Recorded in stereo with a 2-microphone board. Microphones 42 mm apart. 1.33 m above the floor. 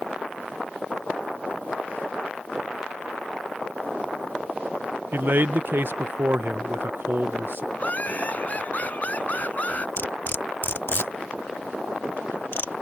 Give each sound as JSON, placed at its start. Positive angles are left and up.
{"t": 5.1, "sound": "a man speaking", "side_deg": -55}
{"t": 7.8, "sound": "laughter", "side_deg": 40}
{"t": 10.0, "sound": "cutlery clinking", "side_deg": 60}